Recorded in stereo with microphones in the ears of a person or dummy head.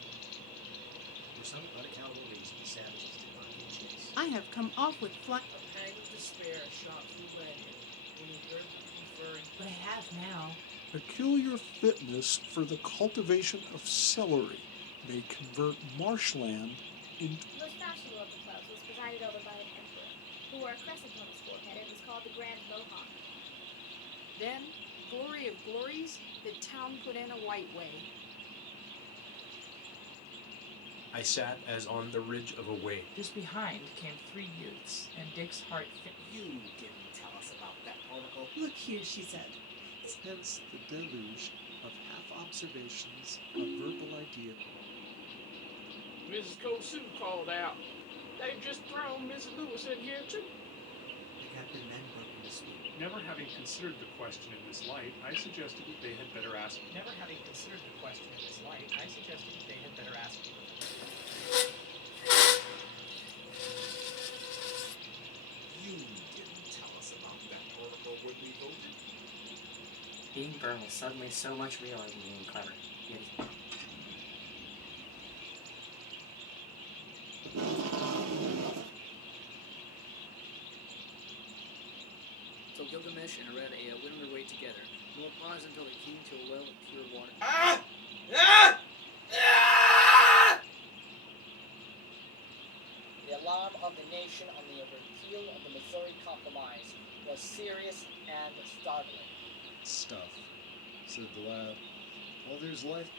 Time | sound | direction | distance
1.4 | a man speaking | 70° right (ahead or behind) | 1.8 m
4.2 | a woman speaking | 65° left (ahead or behind) | 0.6 m
5.5 | a woman speaking | 40° right (ahead or behind) | 2.5 m
9.6 | a woman speaking | 60° right (ahead or behind) | 1.3 m
10.9 | a man speaking | 70° left (ahead or behind) | 0.5 m
17.5 | a woman speaking | 45° left (ahead or behind) | 0.8 m
24.4 | a woman speaking | 50° left (ahead or behind) | 0.6 m
31.1 | a man speaking | 60° left (ahead or behind) | 0.9 m
33.1 | a woman speaking | 20° left (ahead or behind) | 1.7 m
36.2 | a man speaking | 10° left (ahead or behind) | 1.3 m
38.6 | a woman speaking | 80° right | 0.8 m
40.2 | a man speaking | 55° right (ahead or behind) | 0.8 m
43.5 | a ringtone | 80° right | 1.7 m
46.3 | a woman speaking | 10° left (ahead or behind) | 1.4 m
51.4 | a man speaking | 75° right (ahead or behind) | 1.0 m
53.0 | a man speaking | 15° left (ahead or behind) | 2.0 m
56.9 | a man speaking | 25° right (ahead or behind) | 2.5 m
60.8 | a squeak | 70° left (ahead or behind) | 0.5 m
65.7 | a man speaking | 85° right | 1.5 m
70.3 | a man speaking | 20° left (ahead or behind) | 1.6 m
73.4 | a drawer | 15° right (ahead or behind) | 2 m
77.5 | tape being pulled | 80° right | 0.6 m
82.8 | a man speaking | 50° left (ahead or behind) | 0.7 m
87.4 | a scream | 5° left (ahead or behind) | 1.9 m
93.2 | a man speaking | 35° right (ahead or behind) | 2.5 m
99.8 | a man speaking | 60° left (ahead or behind) | 0.8 m